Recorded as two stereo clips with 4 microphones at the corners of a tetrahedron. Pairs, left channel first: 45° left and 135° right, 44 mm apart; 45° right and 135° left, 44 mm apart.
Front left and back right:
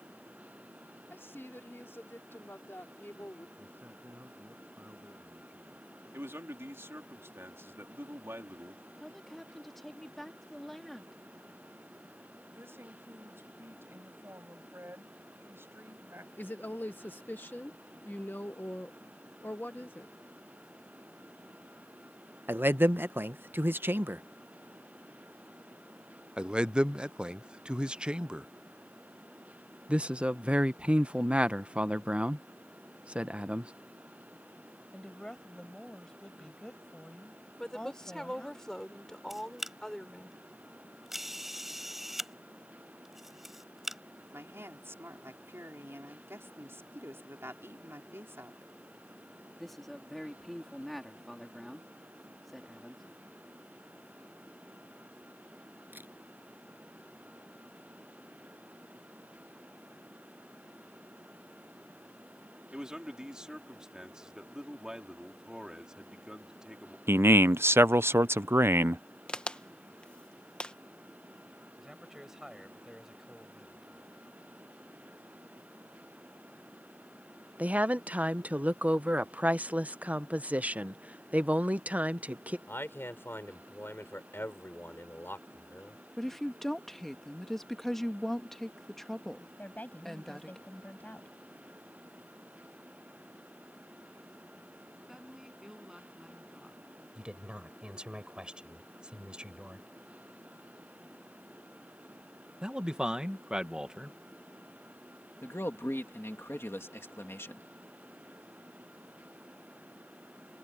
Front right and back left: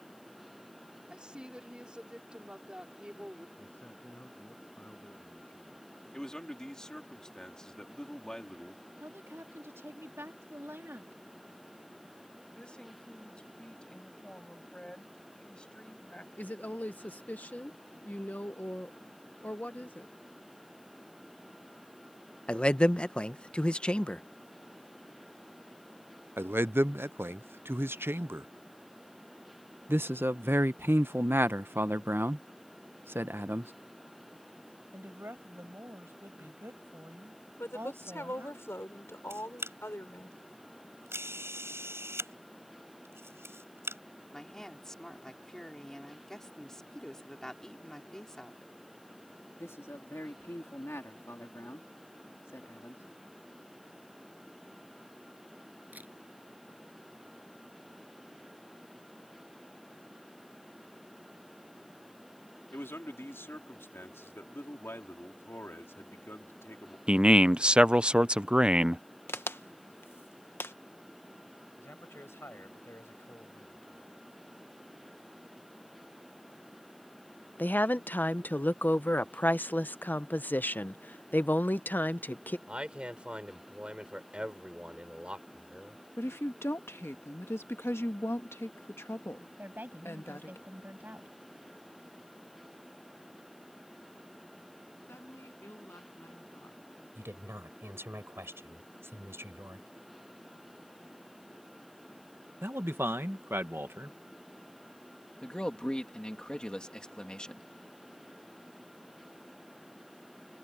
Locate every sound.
1.1 s a woman speaking: 70° left
3.6 s a man speaking: 95° right
6.1 s a man speaking: 120° right
9.0 s a woman speaking: 130° left
12.5 s a woman speaking: 110° right
16.4 s a woman speaking: 5° left
22.5 s a man speaking: 105° right
26.4 s a man speaking: 155° left
29.9 s a man speaking: 160° left
34.9 s a woman speaking: 120° left
37.6 s a woman speaking: 35° right
39.3 s a camera shutter: 140° left
44.3 s a woman speaking: 120° right
49.6 s a man speaking: 45° right
55.9 s a camera shutter: 175° right
62.7 s a man speaking: 65° right
67.1 s a man speaking: 155° right
69.3 s a crack: 25° right
71.8 s a man speaking: 55° right
77.6 s a woman speaking: 85° right
82.7 s a man speaking: 70° left
86.2 s a woman speaking: 40° right
89.6 s a woman speaking: 95° left
95.1 s a woman speaking: 55° right
97.2 s a woman speaking: 155° left
102.6 s a man speaking: 155° left
105.4 s a man speaking: 25° left